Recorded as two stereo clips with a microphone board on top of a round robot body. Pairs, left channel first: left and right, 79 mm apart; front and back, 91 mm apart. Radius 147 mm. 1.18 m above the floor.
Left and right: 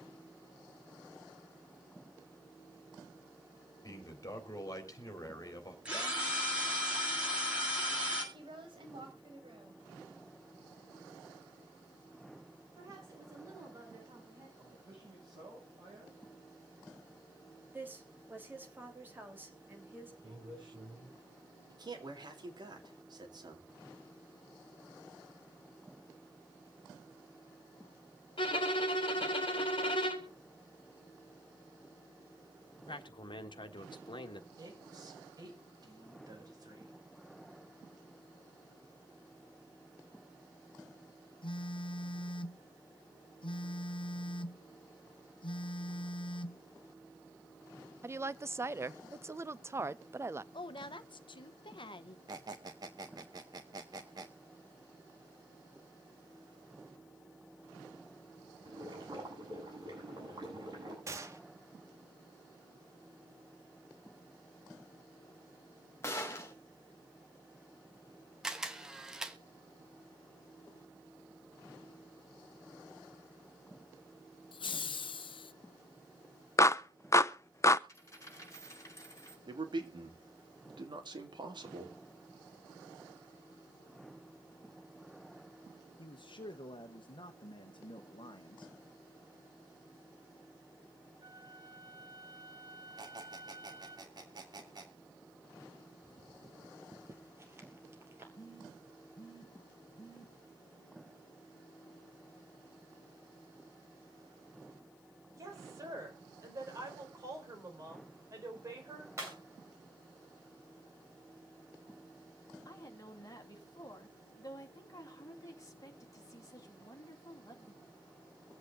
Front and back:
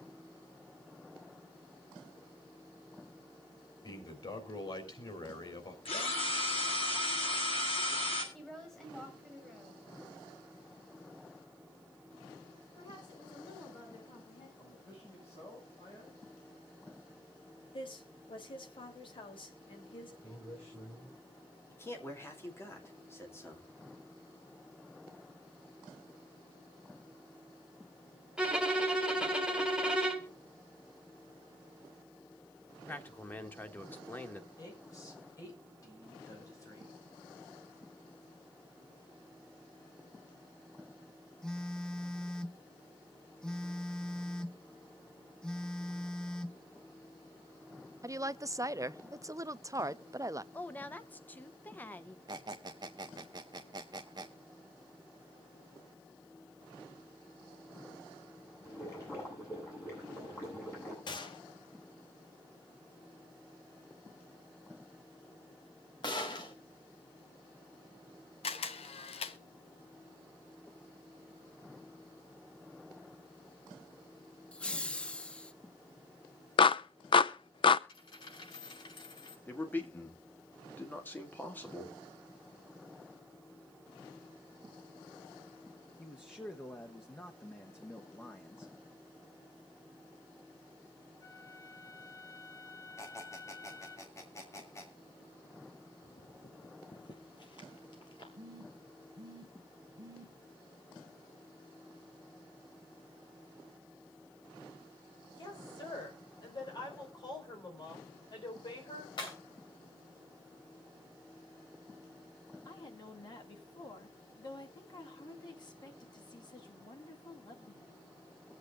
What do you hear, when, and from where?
3.8 s a man speaking: 40° left, 3.5 m
5.8 s a drill: 15° right, 7.5 m
8.3 s a woman speaking: 85° right, 5 m
12.8 s a woman speaking: 40° right, 10 m
14.6 s a man speaking: 55° right, 7.5 m
17.7 s a woman speaking: 25° right, 3.5 m
20.2 s a man speaking: 70° right, 9.5 m
21.7 s a man speaking: 65° right, 3 m
28.4 s a violin: 100° left, 1.4 m
32.9 s a man speaking: 70° left, 1.7 m
34.6 s a woman speaking: 50° right, 6 m
41.4 s a phone buzzing: 85° left, 0.6 m
48.0 s a woman speaking: 135° right, 0.8 m
50.5 s a woman speaking: 75° left, 0.9 m
52.3 s a squeak: 135° right, 0.5 m
58.6 s boiling: 60° right, 9.5 m
61.1 s a gunshot: 40° right, 1.4 m
66.0 s a gunshot: 40° left, 0.5 m
68.4 s a camera shutter: 10° right, 0.9 m
74.5 s laughter: 80° left, 0.7 m
76.6 s a clap: 35° left, 0.5 m
77.9 s a dropped coin: 30° left, 5.5 m
79.5 s a man speaking: 70° right, 2.5 m
86.0 s a man speaking: 70° left, 1.2 m
91.2 s a flute: 55° right, 3 m
93.0 s a squeak: 60° right, 2.5 m
96.0 s footsteps: 40° right, 3 m; by 98.2 s 35° right, 1.7 m
98.3 s a phone buzzing: 135° left, 1.8 m
105.3 s a woman speaking: 40° right, 5 m
109.2 s breaking glass: 35° right, 7.5 m
112.7 s a woman speaking: 40° left, 2.5 m